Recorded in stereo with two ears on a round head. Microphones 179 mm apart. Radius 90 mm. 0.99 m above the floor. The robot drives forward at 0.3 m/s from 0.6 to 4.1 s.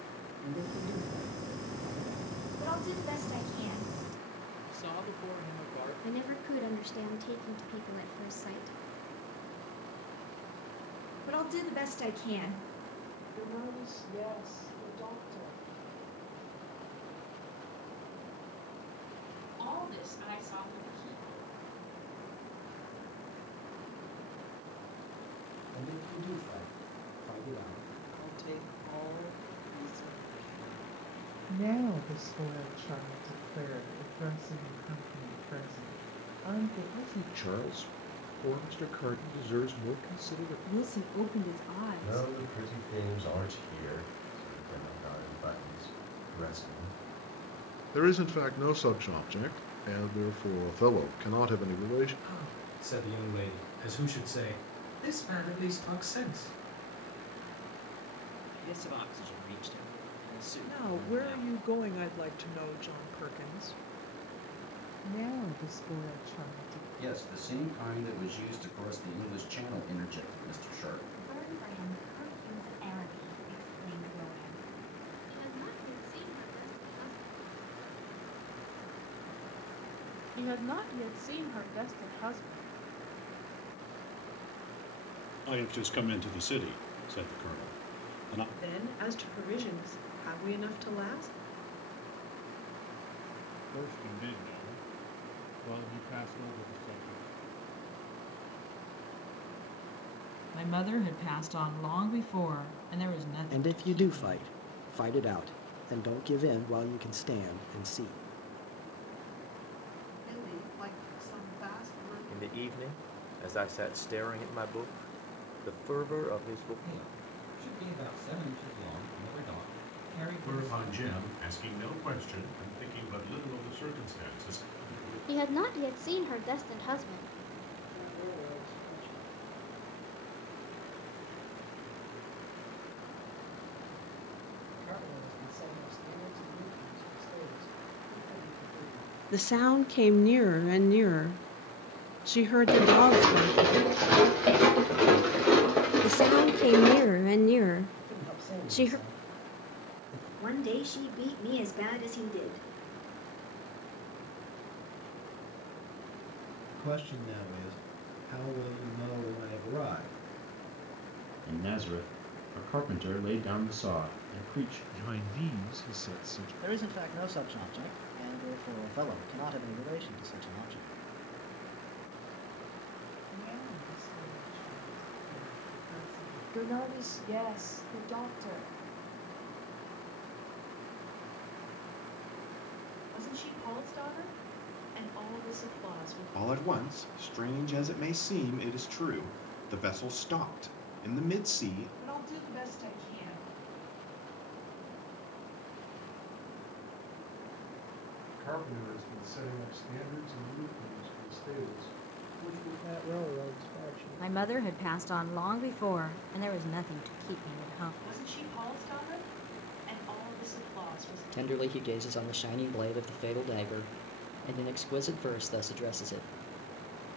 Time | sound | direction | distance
0.4 | a man speaking | 55° right (ahead or behind) | 2.5 m
2.6 | a woman speaking | 20° left (ahead or behind) | 5 m
4.7 | a man speaking | 35° left (ahead or behind) | 1.0 m
6.0 | a woman speaking | 60° left (ahead or behind) | 1.1 m
11.3 | a woman speaking | 50° left (ahead or behind) | 1.2 m
13.3 | a woman speaking | 10° left (ahead or behind) | 5 m
19.6 | a woman speaking | 25° right (ahead or behind) | 6.5 m
25.7 | a man speaking | 25° left (ahead or behind) | 4.5 m
28.1 | a woman speaking | 70° left (ahead or behind) | 3 m
31.5 | a woman speaking | 20° right (ahead or behind) | 1.3 m
36.9 | a man speaking | 55° left (ahead or behind) | 0.8 m
40.7 | a woman speaking | 80° left | 1.0 m
42.0 | a man speaking | 30° left (ahead or behind) | 5 m
47.9 | a man speaking | 65° left (ahead or behind) | 0.9 m
52.2 | a man speaking | 75° left (ahead or behind) | 2.5 m
58.5 | a man speaking | 60° left (ahead or behind) | 1.9 m
60.7 | a woman speaking | 50° left (ahead or behind) | 0.8 m
65.0 | a woman speaking | 15° left (ahead or behind) | 0.5 m
67.0 | a man speaking | 10° right (ahead or behind) | 6.5 m
71.1 | a woman speaking | 5° right (ahead or behind) | 6.5 m
75.3 | a woman speaking | 80° left | 3.5 m
80.4 | a woman speaking | 15° right (ahead or behind) | 1.3 m
85.5 | a man speaking | 35° left (ahead or behind) | 1.2 m
88.5 | a woman speaking | 60° left (ahead or behind) | 2.0 m
93.7 | a man speaking | 30° left (ahead or behind) | 0.9 m
100.5 | a woman speaking | 30° left (ahead or behind) | 1.2 m
103.5 | a man speaking | 70° left (ahead or behind) | 0.6 m
110.2 | a woman speaking | 5° left (ahead or behind) | 6.5 m
112.3 | a man speaking | 10° left (ahead or behind) | 0.8 m
116.8 | a man speaking | 30° right (ahead or behind) | 5 m
120.4 | a man speaking | 15° left (ahead or behind) | 6 m
125.3 | a woman speaking | 20° left (ahead or behind) | 0.8 m
127.9 | a man speaking | 75° left (ahead or behind) | 2 m
134.8 | a man speaking | 30° right (ahead or behind) | 6 m
139.3 | a woman speaking | 50° left (ahead or behind) | 0.6 m
142.7 | running footsteps | 20° right (ahead or behind) | 5.5 m
146.0 | a woman speaking | 45° left (ahead or behind) | 0.5 m
148.0 | a man speaking | 5° left (ahead or behind) | 4.5 m
150.4 | a woman speaking | 60° left (ahead or behind) | 2.5 m
156.7 | a man speaking | 30° right (ahead or behind) | 5.5 m
161.5 | a man speaking | 30° right (ahead or behind) | 1.1 m
164.9 | a man speaking | 5° left (ahead or behind) | 0.7 m
166.6 | a man speaking | 25° right (ahead or behind) | 1.2 m
173.3 | a woman speaking | 10° right (ahead or behind) | 7 m
176.5 | a woman speaking | 15° right (ahead or behind) | 2 m
183.1 | a woman speaking | 10° right (ahead or behind) | 4 m
186.3 | a man speaking | 40° left (ahead or behind) | 1.6 m
192.0 | a woman speaking | 15° left (ahead or behind) | 5.5 m
198.3 | a man speaking | 10° right (ahead or behind) | 7 m
202.8 | a man speaking | 5° right (ahead or behind) | 0.8 m
204.2 | a woman speaking | 10° left (ahead or behind) | 0.6 m
208.0 | a woman speaking | 5° right (ahead or behind) | 7 m
211.3 | a man speaking | 35° left (ahead or behind) | 0.8 m